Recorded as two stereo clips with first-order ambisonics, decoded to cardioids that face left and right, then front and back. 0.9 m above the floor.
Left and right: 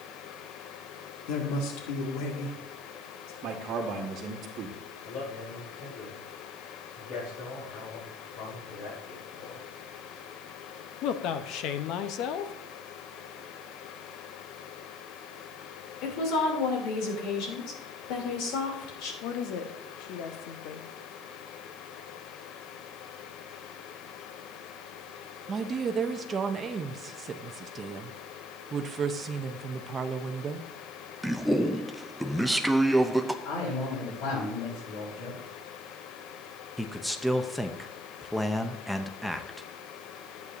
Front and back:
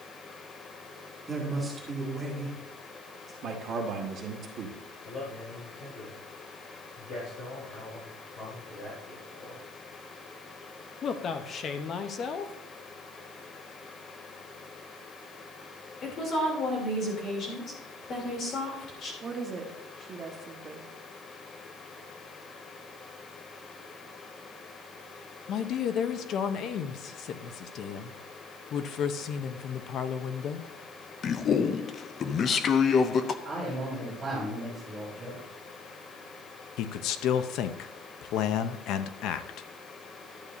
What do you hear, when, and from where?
1.3 s a man speaking: 105° left, 1.8 m
3.4 s a man speaking: 135° right, 1.3 m
5.0 s a man speaking: 50° left, 4.5 m
11.0 s a man speaking: 60° left, 0.8 m
16.0 s a woman speaking: 60° left, 3 m
19.2 s a woman speaking: 115° left, 1.3 m
25.5 s a woman speaking: 35° right, 0.7 m
31.2 s a man speaking: 10° right, 0.5 m
33.5 s a man speaking: 105° left, 4 m
36.8 s a man speaking: straight ahead, 0.6 m